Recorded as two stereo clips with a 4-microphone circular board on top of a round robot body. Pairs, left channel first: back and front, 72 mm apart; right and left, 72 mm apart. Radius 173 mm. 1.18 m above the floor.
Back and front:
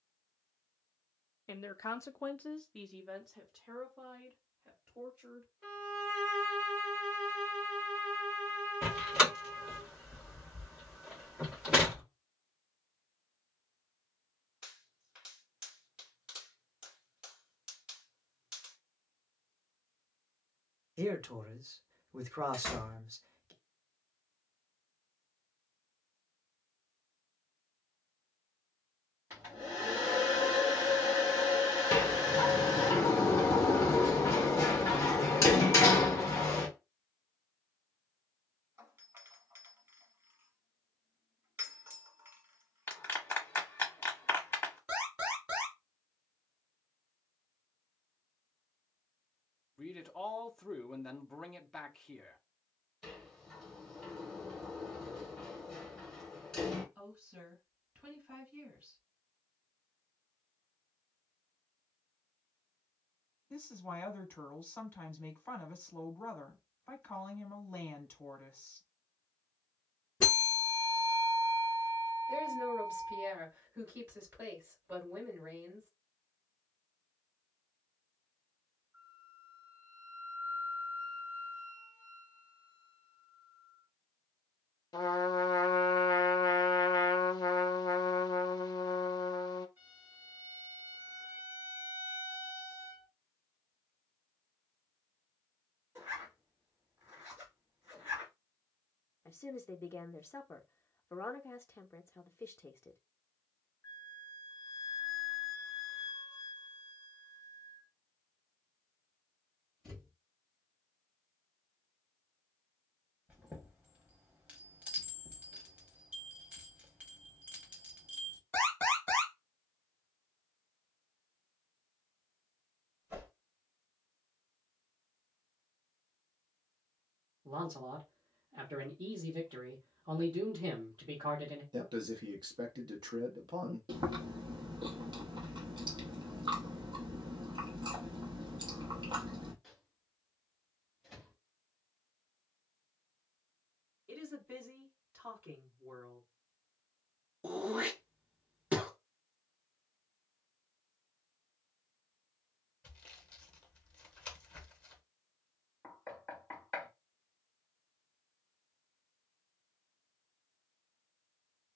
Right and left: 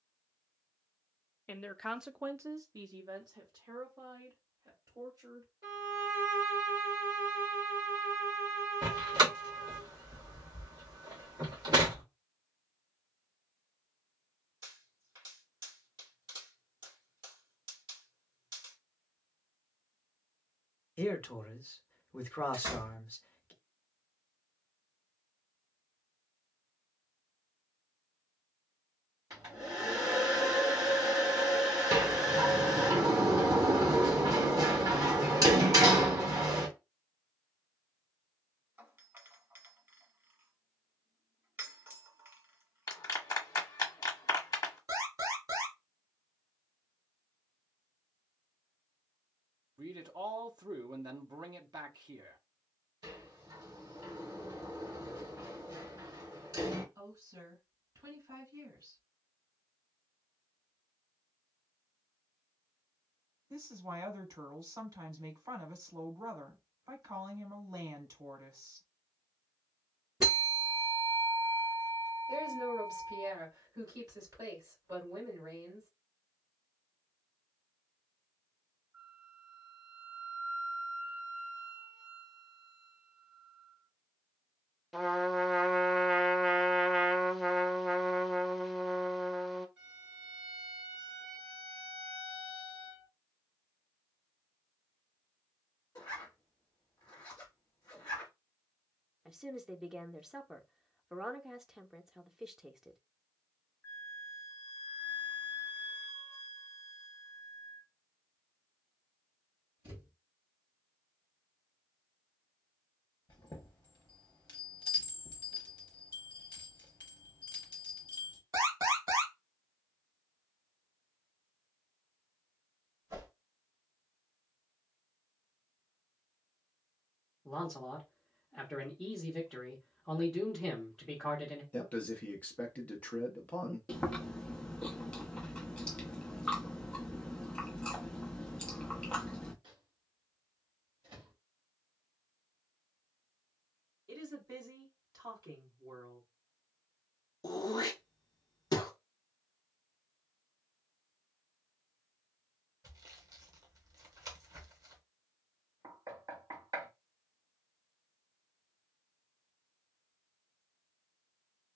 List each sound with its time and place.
1.5 s a woman speaking: 150° right, 0.6 m; by 5.5 s 70° left, 2 m
5.6 s a violin: 95° left, 1.2 m
8.8 s a door slam: 75° left, 1.3 m
14.6 s a pop: 80° left, 1.8 m
21.0 s a man speaking: 35° right, 0.8 m
22.5 s a door slam: 105° left, 1.4 m
29.3 s a hair dryer: 55° left, 0.8 m
31.9 s a sliding door: 130° left, 0.6 m
38.8 s a doorbell: 45° left, 1.2 m
42.9 s a clap: 120° right, 0.9 m
44.9 s an alarm: 70° left, 2.0 m
49.8 s a man speaking: 95° left, 0.7 m
53.0 s a sliding door: 100° left, 1.3 m
57.0 s a woman speaking: 65° left, 2 m
63.5 s a woman speaking: 115° left, 1.2 m
70.2 s a bell: 125° left, 0.8 m
72.3 s a woman speaking: 65° left, 1.8 m
78.9 s a flute: 55° left, 1.0 m
84.9 s a trumpet: straight behind, 0.6 m
89.8 s a violin: 25° left, 1.2 m
96.0 s a zipper: 55° right, 1.0 m
99.2 s a woman speaking: 170° left, 0.6 m
103.8 s a flute: 145° right, 0.5 m
109.8 s a thud: 95° left, 1.8 m
113.3 s a chime: 70° right, 0.8 m
118.5 s an alarm: 115° left, 1.4 m
123.1 s a whoosh: 60° left, 1.5 m
127.5 s a man speaking: 10° right, 0.8 m
131.7 s a man speaking: 20° right, 0.6 m
133.9 s chewing: 15° right, 0.6 m
139.6 s a microwave: 90° left, 0.8 m
144.1 s a woman speaking: 60° left, 1.1 m
147.4 s throat clearing: 70° right, 0.6 m
152.8 s sawing: 110° left, 1.0 m
155.8 s knocking: 110° left, 1.8 m